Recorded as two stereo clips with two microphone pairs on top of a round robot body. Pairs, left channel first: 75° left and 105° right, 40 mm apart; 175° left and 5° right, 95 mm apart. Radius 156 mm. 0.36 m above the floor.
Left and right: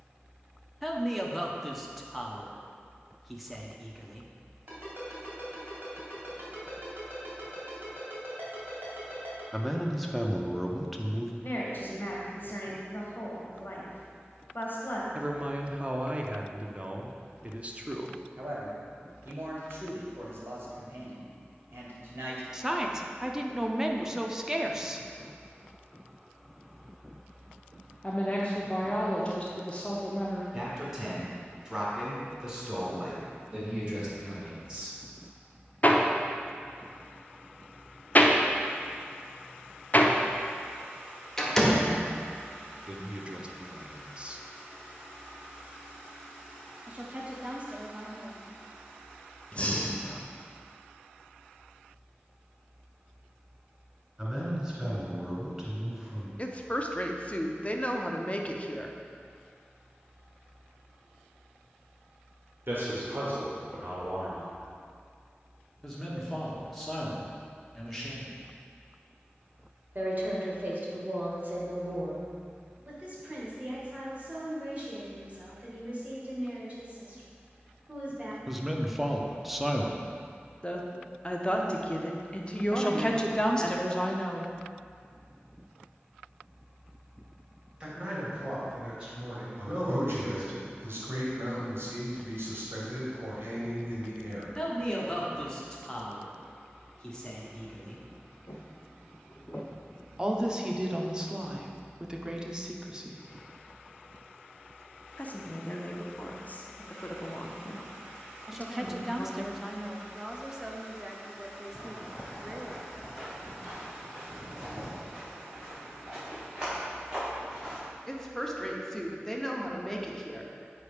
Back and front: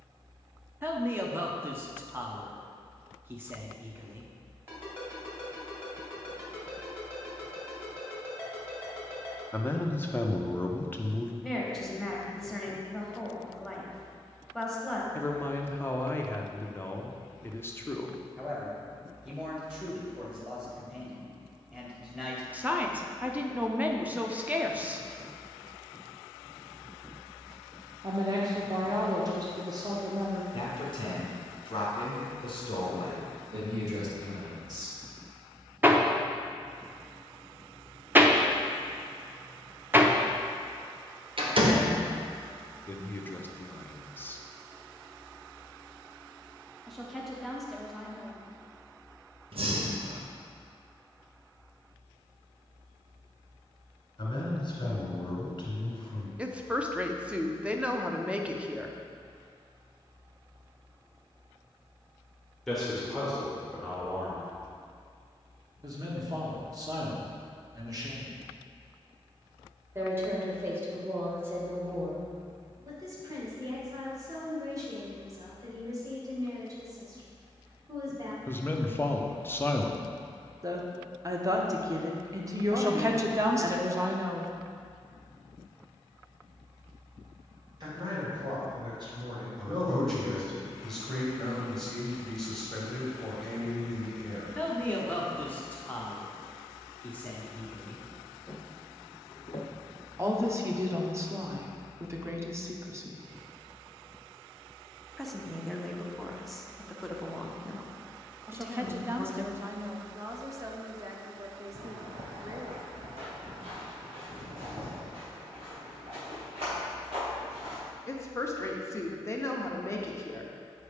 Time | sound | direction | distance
0.8 | a man speaking | 25° right | 1.0 m
4.7 | a ringtone | 75° right | 2.5 m
9.5 | a man speaking | 165° left | 0.8 m
11.4 | a woman speaking | 90° left | 1.7 m
15.2 | a man speaking | 140° right | 0.9 m
18.4 | a man speaking | 85° right | 2.5 m
22.5 | a woman speaking | 55° right | 0.8 m
28.0 | a woman speaking | 20° left | 1.0 m
30.5 | a man speaking | 175° left | 2 m
33.5 | a man speaking | 45° right | 2.5 m
35.8 | hammering | 55° left | 0.9 m
41.4 | a door slam | 10° right | 1.4 m
42.9 | a man speaking | 140° right | 0.9 m
46.9 | a woman speaking | 100° right | 1.0 m
49.5 | breathing | 10° left | 0.9 m
54.2 | a man speaking | straight behind | 2.5 m
56.4 | a woman speaking | 65° left | 0.9 m
62.7 | a man speaking | 100° right | 1.5 m
65.8 | a man speaking | 15° right | 1.4 m
70.0 | a woman speaking | 70° right | 1.9 m
72.8 | a woman speaking | 55° right | 2.0 m
78.5 | a man speaking | 175° left | 0.8 m
80.6 | a woman speaking | 25° left | 1.0 m
82.7 | a woman speaking | 15° left | 0.9 m
87.8 | a man speaking | 45° right | 2.5 m
89.6 | a man speaking | 100° right | 2 m
94.5 | a man speaking | 125° left | 1.6 m
98.5 | footsteps | 100° left | 1.2 m
100.2 | a woman speaking | 50° right | 1.1 m
105.2 | a woman speaking | 90° left | 1.0 m
108.5 | a woman speaking | 40° right | 0.9 m
110.1 | a woman speaking | 40° right | 1.0 m
111.8 | footsteps | straight ahead | 1.0 m
118.1 | a woman speaking | 150° left | 1.0 m